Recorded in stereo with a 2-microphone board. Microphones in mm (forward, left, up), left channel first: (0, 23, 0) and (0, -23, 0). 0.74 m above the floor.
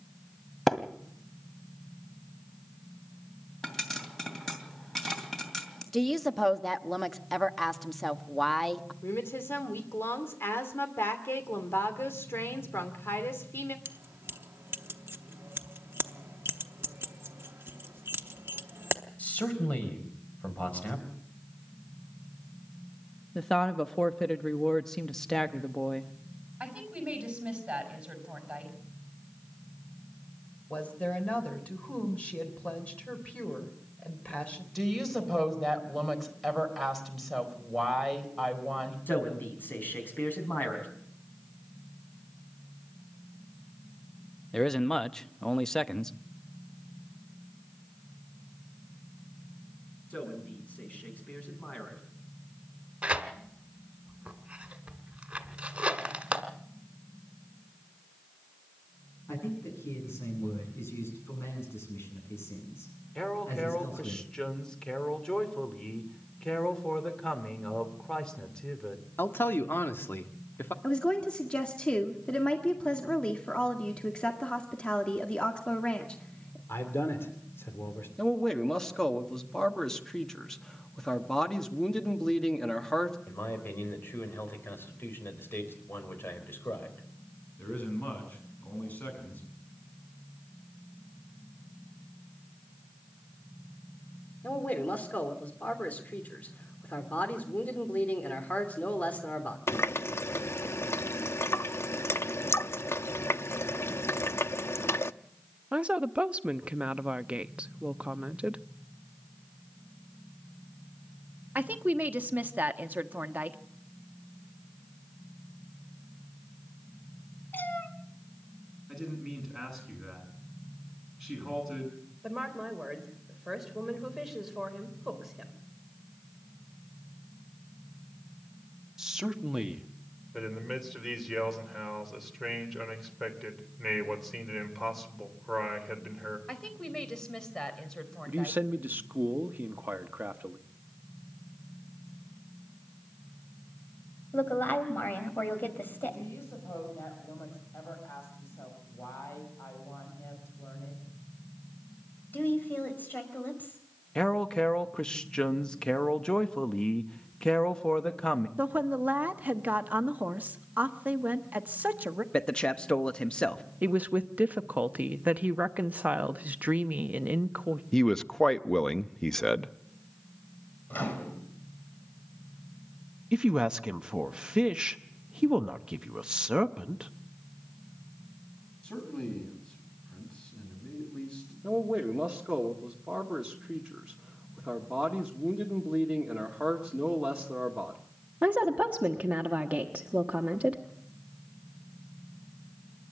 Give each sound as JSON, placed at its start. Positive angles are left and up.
{"t": 0.7, "sound": "a splash", "side_deg": 5, "distance_m": 1.6}
{"t": 3.6, "sound": "a pop", "side_deg": 10, "distance_m": 2.5}
{"t": 5.9, "sound": "a woman speaking", "side_deg": 5, "distance_m": 0.9}
{"t": 9.0, "sound": "a woman speaking", "side_deg": 70, "distance_m": 2.5}
{"t": 13.8, "sound": "keys jangling", "side_deg": -60, "distance_m": 0.9}
{"t": 19.2, "sound": "a man speaking", "side_deg": 35, "distance_m": 4.0}
{"t": 23.4, "sound": "a woman speaking", "side_deg": 10, "distance_m": 0.7}
{"t": 26.6, "sound": "a woman speaking", "side_deg": -25, "distance_m": 5.0}
{"t": 30.7, "sound": "a woman speaking", "side_deg": 30, "distance_m": 3.0}
{"t": 34.8, "sound": "a woman speaking", "side_deg": 0, "distance_m": 4.0}
{"t": 39.1, "sound": "a man speaking", "side_deg": 50, "distance_m": 5.0}
{"t": 44.5, "sound": "a man speaking", "side_deg": 15, "distance_m": 0.6}
{"t": 50.1, "sound": "a man speaking", "side_deg": 35, "distance_m": 6.5}
{"t": 53.0, "sound": "tearing paper", "side_deg": -25, "distance_m": 1.8}
{"t": 59.3, "sound": "a man speaking", "side_deg": 75, "distance_m": 8.5}
{"t": 63.1, "sound": "a man speaking", "side_deg": 15, "distance_m": 2.5}
{"t": 69.2, "sound": "a man speaking", "side_deg": 60, "distance_m": 1.4}
{"t": 70.8, "sound": "a woman speaking", "side_deg": 25, "distance_m": 1.8}
{"t": 76.7, "sound": "a man speaking", "side_deg": 70, "distance_m": 3.0}
{"t": 78.2, "sound": "a man speaking", "side_deg": 15, "distance_m": 1.2}
{"t": 83.3, "sound": "a man speaking", "side_deg": 60, "distance_m": 4.5}
{"t": 87.6, "sound": "a man speaking", "side_deg": 40, "distance_m": 7.0}
{"t": 94.4, "sound": "a man speaking", "side_deg": 40, "distance_m": 3.0}
{"t": 99.7, "sound": "a running tap", "side_deg": 75, "distance_m": 0.5}
{"t": 105.7, "sound": "a woman speaking", "side_deg": -25, "distance_m": 0.6}
{"t": 111.5, "sound": "a woman speaking", "side_deg": -40, "distance_m": 1.1}
{"t": 117.5, "sound": "a cat meowing", "side_deg": 45, "distance_m": 1.4}
{"t": 118.9, "sound": "a man speaking", "side_deg": 0, "distance_m": 9.0}
{"t": 122.2, "sound": "a woman speaking", "side_deg": -5, "distance_m": 3.5}
{"t": 129.0, "sound": "a man speaking", "side_deg": -15, "distance_m": 1.3}
{"t": 130.3, "sound": "a man speaking", "side_deg": 0, "distance_m": 3.0}
{"t": 136.5, "sound": "a woman speaking", "side_deg": 15, "distance_m": 3.0}
{"t": 138.3, "sound": "a man speaking", "side_deg": -45, "distance_m": 1.1}
{"t": 144.3, "sound": "a woman speaking", "side_deg": 50, "distance_m": 3.5}
{"t": 146.1, "sound": "a woman speaking", "side_deg": 70, "distance_m": 4.5}
{"t": 152.3, "sound": "a woman speaking", "side_deg": 50, "distance_m": 5.0}
{"t": 154.2, "sound": "a man speaking", "side_deg": 20, "distance_m": 0.8}
{"t": 158.6, "sound": "a woman speaking", "side_deg": -40, "distance_m": 1.1}
{"t": 162.3, "sound": "a man speaking", "side_deg": 25, "distance_m": 0.7}
{"t": 163.8, "sound": "a woman speaking", "side_deg": -35, "distance_m": 0.8}
{"t": 167.9, "sound": "a man speaking", "side_deg": 15, "distance_m": 0.5}
{"t": 170.9, "sound": "a microwave", "side_deg": 45, "distance_m": 3.0}
{"t": 173.3, "sound": "a man speaking", "side_deg": -20, "distance_m": 0.7}
{"t": 178.8, "sound": "a man speaking", "side_deg": 25, "distance_m": 6.0}
{"t": 181.6, "sound": "a man speaking", "side_deg": -10, "distance_m": 1.5}
{"t": 188.4, "sound": "a woman speaking", "side_deg": -35, "distance_m": 1.1}